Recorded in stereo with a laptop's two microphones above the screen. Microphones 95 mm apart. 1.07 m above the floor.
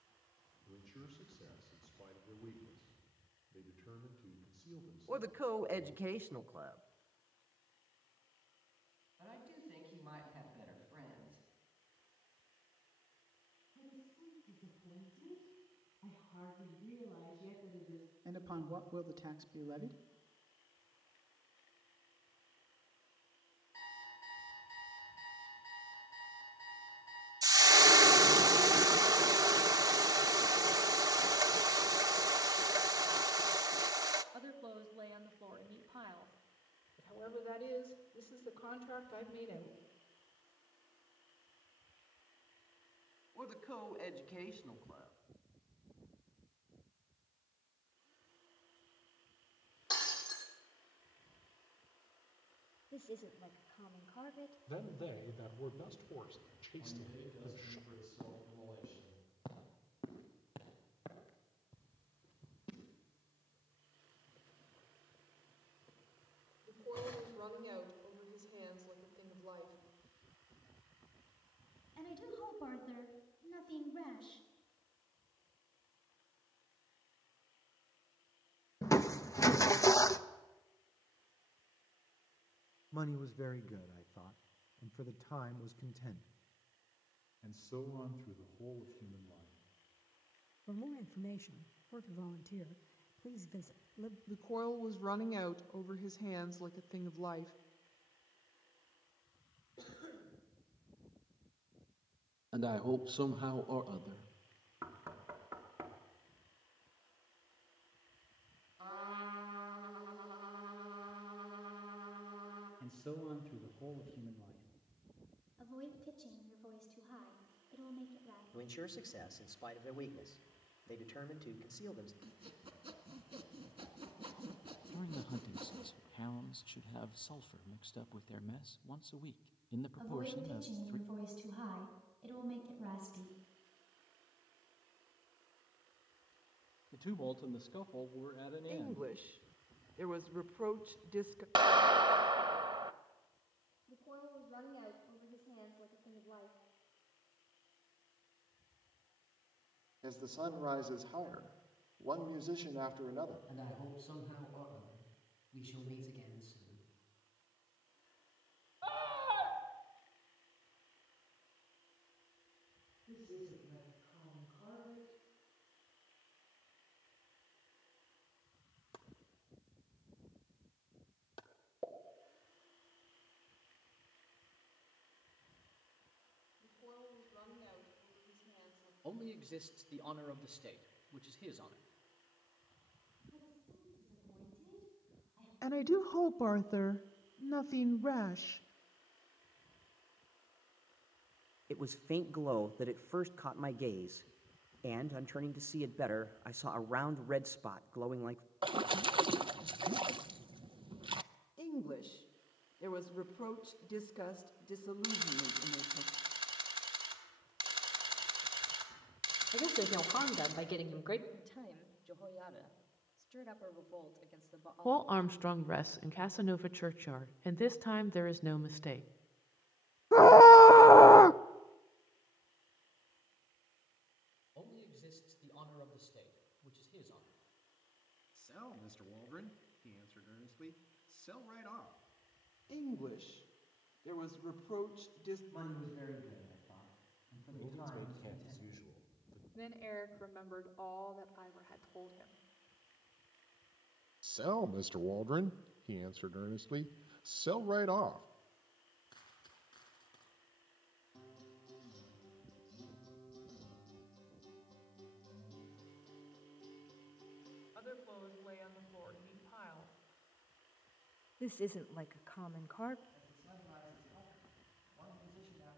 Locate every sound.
0.7 s a man speaking: centre (ahead or behind), 2.5 m
5.1 s a woman speaking: 25° right (ahead or behind), 0.7 m
9.2 s a woman speaking: 15° right (ahead or behind), 7.5 m
13.8 s a woman speaking: 75° left (ahead or behind), 8 m
18.2 s a man speaking: 40° right (ahead or behind), 1.9 m
23.7 s an alarm clock: 30° left (ahead or behind), 7.5 m
27.4 s frying: 40° right (ahead or behind), 1.0 m
34.3 s a woman speaking: 50° right (ahead or behind), 1.9 m
37.0 s a woman speaking: 80° left, 4 m
43.4 s a woman speaking: 15° left (ahead or behind), 2.5 m
49.9 s breaking glass: 50° left (ahead or behind), 7.5 m
52.9 s a woman speaking: 70° left (ahead or behind), 2.0 m
54.7 s a man speaking: 70° left (ahead or behind), 2.5 m
56.8 s a man speaking: 35° left (ahead or behind), 8.5 m
58.2 s footsteps: 30° left (ahead or behind), 3.5 m; by 62.7 s 65° left (ahead or behind), 5.5 m
61.7 s cutlery clinking: 25° left (ahead or behind), 2.5 m
66.6 s a woman speaking: 50° right (ahead or behind), 3 m
72.0 s a woman speaking: 55° left (ahead or behind), 7 m
78.8 s crushing: 35° left (ahead or behind), 0.7 m
82.9 s a man speaking: 35° left (ahead or behind), 0.7 m
87.4 s a man speaking: 35° left (ahead or behind), 2.5 m
90.7 s a man speaking: 30° left (ahead or behind), 0.9 m
94.3 s a woman speaking: 40° left (ahead or behind), 1.2 m
99.8 s a cough: 50° left (ahead or behind), 4 m
102.5 s a man speaking: 55° right (ahead or behind), 1.0 m
104.8 s knocking: 30° right (ahead or behind), 1.8 m
108.8 s a trumpet: 55° right (ahead or behind), 4 m
112.8 s a man speaking: 5° left (ahead or behind), 2 m
115.6 s a woman speaking: 5° left (ahead or behind), 3 m
118.5 s a man speaking: 45° left (ahead or behind), 2.5 m
122.2 s sawing: 65° right (ahead or behind), 2 m
124.9 s a man speaking: 60° left (ahead or behind), 0.7 m
130.0 s a woman speaking: 5° right (ahead or behind), 5.5 m
136.9 s a man speaking: 50° left (ahead or behind), 1.2 m
138.7 s a woman speaking: 15° right (ahead or behind), 1.2 m
141.6 s a clap: 55° right (ahead or behind), 1.2 m
143.9 s a woman speaking: 65° left (ahead or behind), 3 m
150.0 s a man speaking: 55° right (ahead or behind), 1.9 m
153.5 s a man speaking: 75° left (ahead or behind), 8.5 m
158.8 s a scream: 50° right (ahead or behind), 3 m
163.1 s a woman speaking: 40° left (ahead or behind), 10 m
168.9 s chopping: 70° left (ahead or behind), 1.3 m
171.8 s a pop: 15° right (ahead or behind), 2 m
176.6 s a woman speaking: 60° left (ahead or behind), 5 m
179.0 s a man speaking: 10° right (ahead or behind), 1.6 m
183.3 s a woman speaking: 15° left (ahead or behind), 7.5 m
185.6 s a woman speaking: 35° left (ahead or behind), 0.8 m
191.7 s a man speaking: 25° right (ahead or behind), 0.6 m
198.6 s a splash: 65° right (ahead or behind), 0.6 m
201.6 s a woman speaking: 55° left (ahead or behind), 2 m
205.0 s a camera shutter: 60° right (ahead or behind), 2.5 m
209.5 s a woman speaking: 55° left (ahead or behind), 2.5 m
211.3 s a woman speaking: 5° left (ahead or behind), 1.5 m
214.8 s a woman speaking: 25° left (ahead or behind), 0.6 m
220.1 s a scream: 35° left (ahead or behind), 0.5 m
224.6 s a man speaking: 80° left, 4 m
228.3 s a man speaking: 10° left (ahead or behind), 2.5 m
232.7 s a woman speaking: 80° left, 2.5 m
235.5 s a man speaking: 50° left (ahead or behind), 5.5 m
237.5 s a man speaking: 45° left (ahead or behind), 2.5 m
239.6 s a woman speaking: 30° left (ahead or behind), 2.5 m
244.2 s a man speaking: 60° right (ahead or behind), 0.5 m
249.1 s a dropped coin: 55° left (ahead or behind), 5 m
251.1 s a guitar: 65° left (ahead or behind), 8 m
257.8 s a woman speaking: 30° left (ahead or behind), 4 m
261.4 s a woman speaking: 20° left (ahead or behind), 0.9 m
263.1 s a man speaking: 5° right (ahead or behind), 8.5 m